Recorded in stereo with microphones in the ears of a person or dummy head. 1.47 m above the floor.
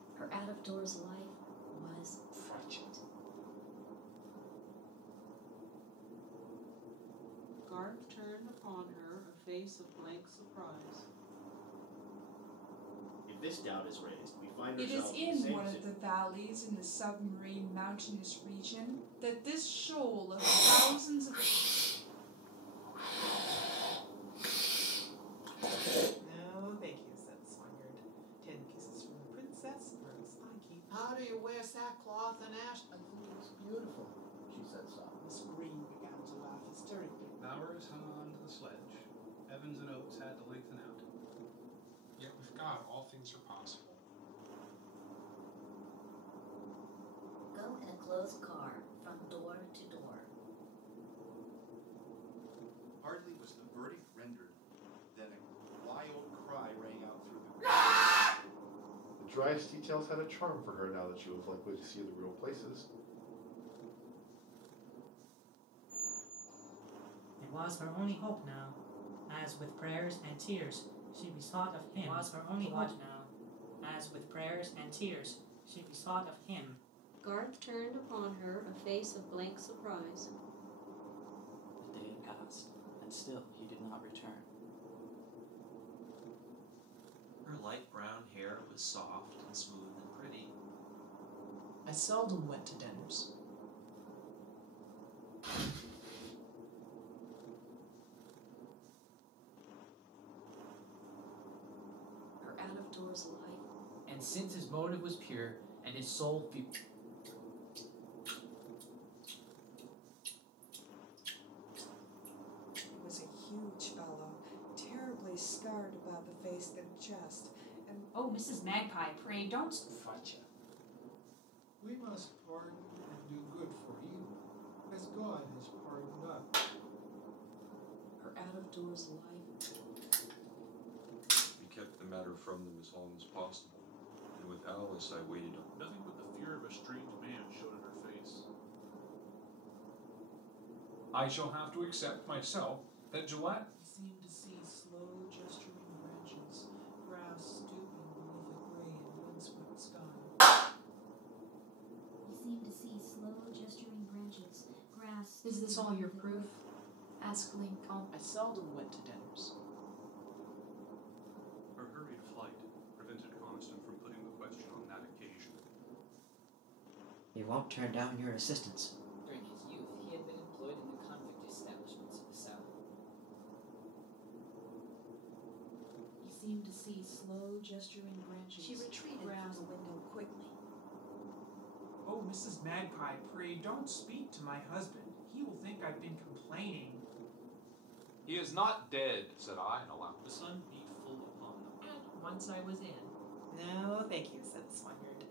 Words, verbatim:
Her out-of-doors life was frigid. Garth turned upon her a face of blank surprise. If this doubt is raised, we find ourselves in the same... It is in one of the valleys in the submarine mountainous region that this shoal of thousands of... No, thank you, said Swineherd. Ten kisses from the princess for a spiky. How do you wear sackcloth and ash? I think it's beautiful, she said softly. Miss Green began to laugh hysterically. Bowers hung on to the sledge. Evans and Oates had to lengthen out. Yet with God, all things are possible. Go in a closed car from door to door. Hardly was the verdict rendered, then a wild cry rang out through the ground. The driest details had a charm for her now that she was likely to see the real places. It was her only hope now, as with prayers and tears she besought of him. It was her only hope now, as with prayers and tears she besought of him. Garth turned upon her a face of blank surprise. The day had passed, and still he did not return. Her light brown hair was soft and smooth and pretty. I seldom went to dinners. Her out-of-doors life. And since his motive was pure, and his soul... Fe- huge fellow, terribly scarred about the face and chest, and... Oh, Missus Magpie, pray don't... Fudge. We must pardon and do good for evil, as God has pardoned us. Her out-of-doors life... We kept the matter from them as long as possible, and with Alice I waited on nothing but the fear of a strange man showed in her face. I shall have to accept myself that Gillette... He seemed to see slow, gesturing branches, grass stooping beneath a gray and windswept sky. He seemed to see slow, gesturing branches, grass... Is this all your proof? Asked Lincoln. I seldom went to dinners. Her hurried flight prevented Coniston from putting the question on that occasion. He won't turn down your assistance. During his youth, he had been employed in the convict establishments of the South. Seemed to see slow, gesturing branches. She retreated from the window quickly. Oh, Missus Magpie, pray don't speak to my husband. He will think I've been complaining. He is not dead, said I, and allowed the sun beat full upon them. And once I was in. No, thank you, said the Swineherd.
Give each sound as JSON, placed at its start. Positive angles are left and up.
{"t": 0.2, "sound": "a woman speaking", "side_deg": -5, "distance_m": 0.7}
{"t": 2.3, "sound": "a man speaking", "side_deg": -40, "distance_m": 0.8}
{"t": 7.7, "sound": "a woman speaking", "side_deg": -35, "distance_m": 1.2}
{"t": 13.3, "sound": "a man speaking", "side_deg": 65, "distance_m": 0.6}
{"t": 14.8, "sound": "a woman speaking", "side_deg": -40, "distance_m": 0.7}
{"t": 20.4, "sound": "breathing", "side_deg": 40, "distance_m": 1.6}
{"t": 26.2, "sound": "a woman speaking", "side_deg": -5, "distance_m": 0.9}
{"t": 30.9, "sound": "a woman speaking", "side_deg": -80, "distance_m": 1.2}
{"t": 32.9, "sound": "a man speaking", "side_deg": 10, "distance_m": 0.9}
{"t": 35.2, "sound": "a woman speaking", "side_deg": 25, "distance_m": 0.6}
{"t": 37.4, "sound": "a man speaking", "side_deg": -20, "distance_m": 1.3}
{"t": 42.2, "sound": "a man speaking", "side_deg": -65, "distance_m": 1.2}
{"t": 47.5, "sound": "a woman speaking", "side_deg": -35, "distance_m": 1.1}
{"t": 53.0, "sound": "a man speaking", "side_deg": -65, "distance_m": 1.2}
{"t": 57.6, "sound": "a scream", "side_deg": -15, "distance_m": 1.0}
{"t": 59.2, "sound": "a man speaking", "side_deg": 35, "distance_m": 0.8}
{"t": 65.9, "sound": "a squeak", "side_deg": 10, "distance_m": 1.2}
{"t": 67.4, "sound": "a man speaking", "side_deg": 0, "distance_m": 1.1}
{"t": 71.9, "sound": "a man speaking", "side_deg": -45, "distance_m": 1.0}
{"t": 77.2, "sound": "a woman speaking", "side_deg": -35, "distance_m": 0.7}
{"t": 81.8, "sound": "a man speaking", "side_deg": 20, "distance_m": 0.6}
{"t": 87.5, "sound": "a man speaking", "side_deg": -70, "distance_m": 0.7}
{"t": 91.9, "sound": "a woman speaking", "side_deg": -75, "distance_m": 1.2}
{"t": 95.4, "sound": "a thud", "side_deg": -50, "distance_m": 1.1}
{"t": 102.4, "sound": "a woman speaking", "side_deg": -75, "distance_m": 1.0}
{"t": 104.1, "sound": "a man speaking", "side_deg": -15, "distance_m": 0.6}
{"t": 106.7, "sound": "dripping", "side_deg": -35, "distance_m": 1.4}
{"t": 112.9, "sound": "a woman speaking", "side_deg": 60, "distance_m": 0.7}
{"t": 118.1, "sound": "a woman speaking", "side_deg": 35, "distance_m": 0.9}
{"t": 119.9, "sound": "a man speaking", "side_deg": 80, "distance_m": 0.6}
{"t": 121.8, "sound": "a man speaking", "side_deg": -60, "distance_m": 0.9}
{"t": 126.5, "sound": "a clap", "side_deg": -80, "distance_m": 1.1}
{"t": 128.2, "sound": "a woman speaking", "side_deg": -70, "distance_m": 1.1}
{"t": 129.6, "sound": "a camera shutter", "side_deg": -50, "distance_m": 1.6}
{"t": 131.6, "sound": "a man speaking", "side_deg": -5, "distance_m": 1.0}
{"t": 135.7, "sound": "a man speaking", "side_deg": -60, "distance_m": 0.9}
{"t": 141.1, "sound": "a man speaking", "side_deg": -25, "distance_m": 1.2}
{"t": 143.8, "sound": "a woman speaking", "side_deg": -70, "distance_m": 0.8}
{"t": 150.4, "sound": "a clap", "side_deg": -5, "distance_m": 0.6}
{"t": 152.3, "sound": "a woman speaking", "side_deg": -20, "distance_m": 1.4}
{"t": 155.4, "sound": "a woman speaking", "side_deg": -50, "distance_m": 0.8}
{"t": 158.1, "sound": "a woman speaking", "side_deg": 5, "distance_m": 0.8}
{"t": 161.8, "sound": "a man speaking", "side_deg": -15, "distance_m": 0.7}
{"t": 167.3, "sound": "a man speaking", "side_deg": -50, "distance_m": 0.5}
{"t": 169.3, "sound": "a man speaking", "side_deg": 30, "distance_m": 0.9}
{"t": 176.2, "sound": "a woman speaking", "side_deg": 25, "distance_m": 0.7}
{"t": 178.6, "sound": "a woman speaking", "side_deg": -5, "distance_m": 0.9}
{"t": 182.1, "sound": "a woman speaking", "side_deg": -65, "distance_m": 0.7}
{"t": 188.3, "sound": "a man speaking", "side_deg": 20, "distance_m": 0.7}
{"t": 190.2, "sound": "a man speaking", "side_deg": -65, "distance_m": 1.2}
{"t": 191.8, "sound": "a woman speaking", "side_deg": -70, "distance_m": 1.4}
{"t": 193.5, "sound": "a woman speaking", "side_deg": -25, "distance_m": 0.6}